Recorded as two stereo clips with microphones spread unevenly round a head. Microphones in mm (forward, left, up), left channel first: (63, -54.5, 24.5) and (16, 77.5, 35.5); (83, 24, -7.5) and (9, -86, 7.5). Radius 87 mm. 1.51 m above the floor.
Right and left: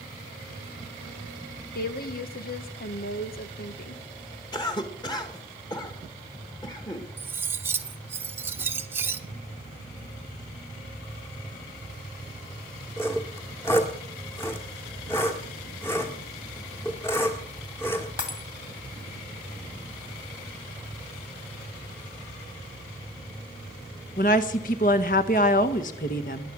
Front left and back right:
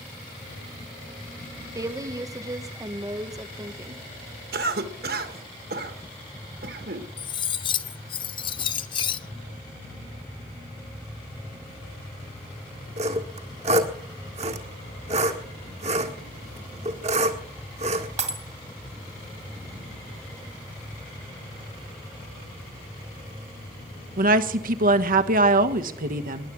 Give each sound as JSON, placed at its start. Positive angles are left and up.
{"t": 1.8, "sound": "a woman speaking", "azimuth_deg": -60, "distance_m": 1.6}
{"t": 4.5, "sound": "a cough", "azimuth_deg": -135, "distance_m": 2.0}
{"t": 7.2, "sound": "cutlery clinking", "azimuth_deg": 65, "distance_m": 0.9}
{"t": 13.0, "sound": "sawing", "azimuth_deg": -150, "distance_m": 1.6}
{"t": 18.2, "sound": "breaking glass", "azimuth_deg": -115, "distance_m": 2.5}
{"t": 24.2, "sound": "a woman speaking", "azimuth_deg": -115, "distance_m": 1.4}